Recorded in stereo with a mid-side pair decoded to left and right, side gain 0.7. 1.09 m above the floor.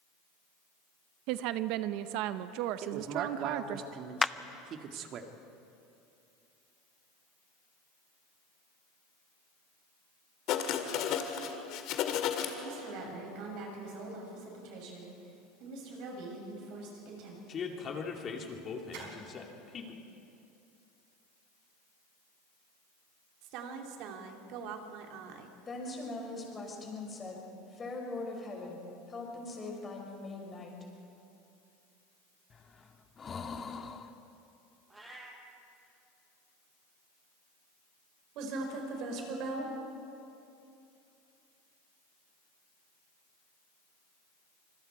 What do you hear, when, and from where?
1.3 s a woman speaking: 65° right, 0.7 m
2.8 s a woman speaking: 50° right, 2 m
4.2 s a clap: 10° left, 0.5 m
10.5 s writing: 55° left, 2.0 m
12.6 s a woman speaking: 65° right, 7.5 m
17.5 s a man speaking: 35° left, 3 m
18.9 s a splash: 70° right, 4.5 m
23.4 s a woman speaking: 65° right, 2.5 m
25.7 s a woman speaking: 25° left, 6 m
32.5 s breathing: 25° left, 1.3 m
34.9 s a cat meowing: 20° right, 4 m
38.4 s a woman speaking: 60° right, 5 m